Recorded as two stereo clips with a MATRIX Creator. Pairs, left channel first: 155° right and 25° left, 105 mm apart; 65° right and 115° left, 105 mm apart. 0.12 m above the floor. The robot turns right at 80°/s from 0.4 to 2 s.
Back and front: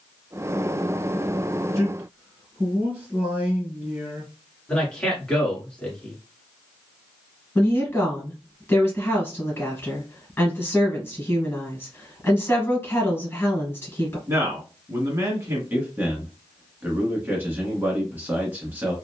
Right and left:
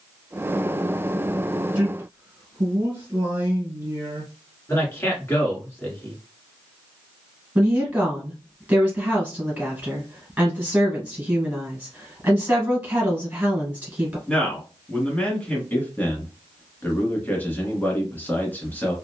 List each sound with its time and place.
1.8 s a man speaking: 55° left, 1.3 m; by 4.3 s 75° left, 1.3 m
4.7 s a man speaking: 90° right, 1.5 m
7.5 s a woman speaking: 170° left, 1.7 m
14.3 s a man speaking: 5° left, 1.4 m
15.7 s a man speaking: 25° right, 1.1 m